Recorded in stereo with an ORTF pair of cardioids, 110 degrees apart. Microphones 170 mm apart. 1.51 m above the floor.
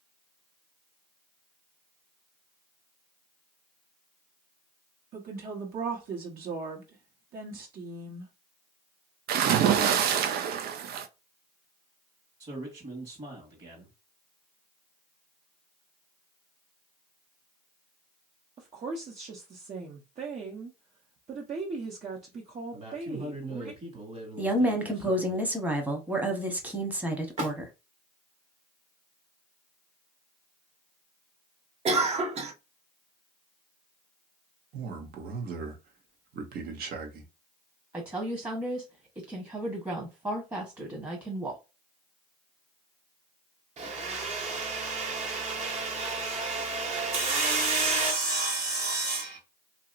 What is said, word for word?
Cook until the broth is absorbed, then steam. Sir Richmond smiled again. Of course it's just the same thing, but a baby has got to be called About baby. two hundred million people live in the young men composing this arrival were of this keen-sighted order. Poor brother, repeated Shaggy. I tell you, Saunders, it can cover the ground far faster than I can walk.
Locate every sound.
5.1 s a woman speaking: 60° right, 1.3 m
9.3 s a splash: 70° right, 0.5 m
12.4 s a man speaking: 35° right, 1.5 m
18.6 s a woman speaking: 40° right, 0.8 m
22.7 s a man speaking: 45° right, 1.9 m
24.4 s a woman speaking: 10° right, 1.0 m
27.4 s a splash: 45° right, 1.3 m
31.9 s a cough: 40° right, 0.9 m
34.7 s a man speaking: 65° right, 1.1 m
37.9 s a woman speaking: 20° right, 1.1 m
43.8 s a blender: 45° right, 1.0 m
47.1 s sawing: 70° right, 1.7 m